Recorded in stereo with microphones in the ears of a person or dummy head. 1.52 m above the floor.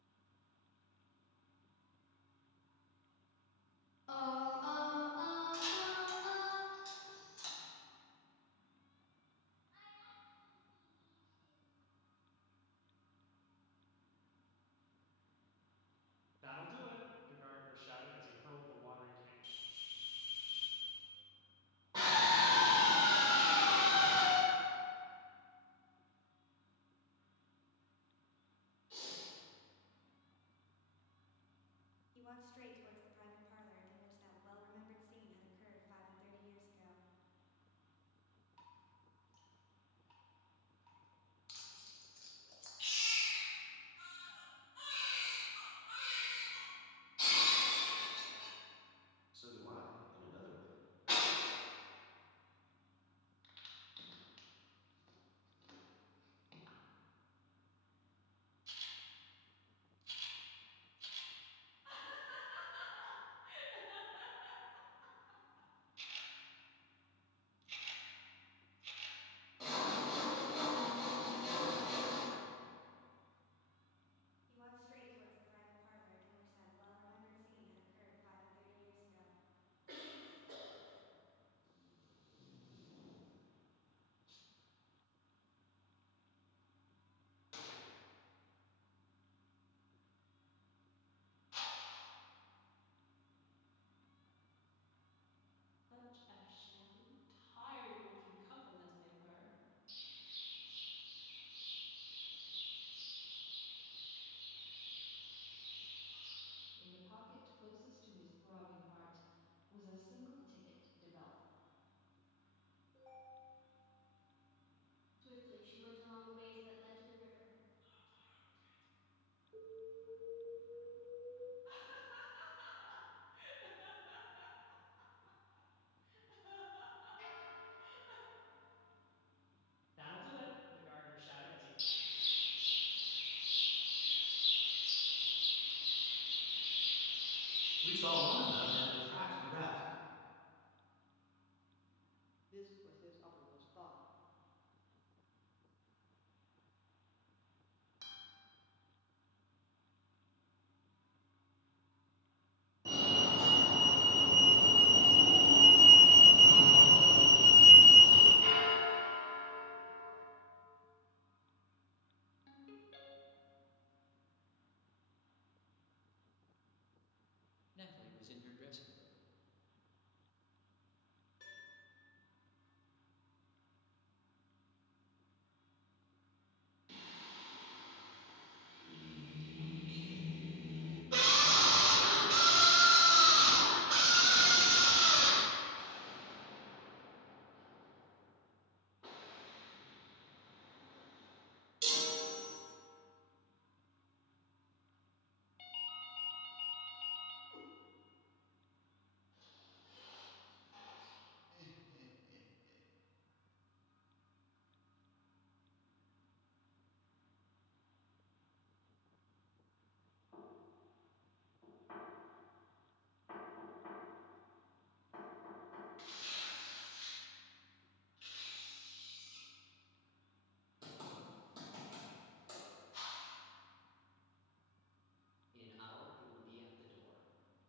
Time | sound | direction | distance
4.1 | singing | 65° left (ahead or behind) | 1.0 m
5.5 | a camera shutter | 65° left (ahead or behind) | 1.4 m
9.7 | a child speaking | 20° right (ahead or behind) | 1.4 m
16.4 | a man speaking | 20° right (ahead or behind) | 0.6 m
19.4 | a bell | 20° left (ahead or behind) | 0.9 m
21.9 | a scream | 20° right (ahead or behind) | 1.7 m
28.9 | breathing | 10° left (ahead or behind) | 0.8 m
32.1 | a woman speaking | 65° left (ahead or behind) | 0.8 m
38.6 | dripping | 10° right (ahead or behind) | 0.9 m
41.5 | tearing paper | 55° left (ahead or behind) | 0.7 m
42.8 | a baby crying | 30° left (ahead or behind) | 1.0 m
47.2 | breaking glass | 25° left (ahead or behind) | 1.4 m
49.3 | a man speaking | 20° right (ahead or behind) | 0.8 m
51.1 | breaking glass | 35° left (ahead or behind) | 1.6 m
53.4 | a crack | 10° right (ahead or behind) | 0.9 m
58.7 | a camera shutter | 20° right (ahead or behind) | 0.7 m
61.9 | laughter | 5° right (ahead or behind) | 1.9 m
66.0 | a camera shutter | 35° right (ahead or behind) | 0.5 m
69.6 | sawing | centre (ahead or behind) | 0.9 m
74.5 | a woman speaking | 5° right (ahead or behind) | 1.5 m
79.9 | a cough | 50° right (ahead or behind) | 0.8 m
81.6 | tape being pulled | 25° left (ahead or behind) | 1.1 m
87.5 | a gunshot | 60° left (ahead or behind) | 0.6 m
91.5 | a whoosh | 70° left (ahead or behind) | 0.6 m
95.9 | a woman speaking | 50° left (ahead or behind) | 1.3 m
99.9 | a bird | 45° right (ahead or behind) | 0.6 m
106.8 | a woman speaking | 15° left (ahead or behind) | 1.1 m
112.9 | a ringtone | 25° left (ahead or behind) | 1.0 m
115.2 | a woman speaking | 45° right (ahead or behind) | 1.6 m
117.8 | whispering | 75° left (ahead or behind) | 2.0 m
119.5 | an alarm | 25° right (ahead or behind) | 1.0 m
121.7 | laughter | 15° right (ahead or behind) | 1.5 m
127.2 | a bell | 45° left (ahead or behind) | 0.5 m
130.0 | a man speaking | 50° left (ahead or behind) | 0.8 m
131.8 | a bird | 40° left (ahead or behind) | 1.2 m
137.8 | a man speaking | 40° right (ahead or behind) | 0.8 m
142.5 | a man speaking | 10° left (ahead or behind) | 0.7 m
148.0 | a guitar | 20° right (ahead or behind) | 0.6 m
152.8 | a fire alarm | 20° right (ahead or behind) | 0.6 m
158.4 | a bell | 55° left (ahead or behind) | 1.1 m
162.5 | a ringtone | 45° left (ahead or behind) | 0.5 m
167.8 | a man speaking | 40° left (ahead or behind) | 0.6 m
171.4 | a piano | 45° left (ahead or behind) | 0.6 m
176.9 | singing | 35° right (ahead or behind) | 0.5 m
181.1 | a scream | 70° right (ahead or behind) | 0.7 m
185.8 | an explosion | 5° left (ahead or behind) | 1.3 m
191.8 | a chime | 30° right (ahead or behind) | 0.6 m
195.6 | a ringtone | 35° left (ahead or behind) | 0.6 m
197.5 | a cat meowing | 55° left (ahead or behind) | 1.2 m
199.3 | a squeak | 35° left (ahead or behind) | 1.3 m
201.5 | laughter | 20° right (ahead or behind) | 0.8 m
210.3 | knocking | 15° left (ahead or behind) | 1.8 m
216.0 | tearing paper | 40° left (ahead or behind) | 1.2 m
220.8 | typing on a keyboard | 20° right (ahead or behind) | 1.2 m
222.9 | a whoosh | 60° left (ahead or behind) | 1.0 m
225.5 | a man speaking | 30° right (ahead or behind) | 1.2 m